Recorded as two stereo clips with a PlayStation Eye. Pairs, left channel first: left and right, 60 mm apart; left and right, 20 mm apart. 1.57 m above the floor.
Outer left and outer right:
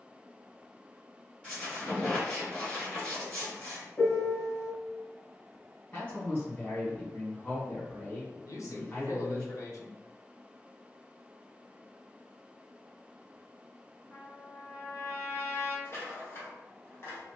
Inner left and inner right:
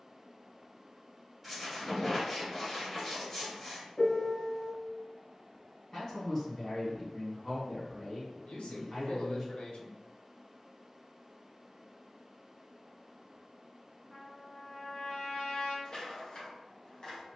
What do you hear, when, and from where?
1.4 s a squeak: 15° left (ahead or behind), 1.5 m
4.0 s a piano: 60° left (ahead or behind), 1.3 m
5.9 s a man speaking: 25° left (ahead or behind), 1.8 m
8.4 s a man speaking: 65° left (ahead or behind), 0.6 m
14.1 s a trumpet: 45° left (ahead or behind), 1.7 m
15.8 s a rattle: 45° left (ahead or behind), 0.9 m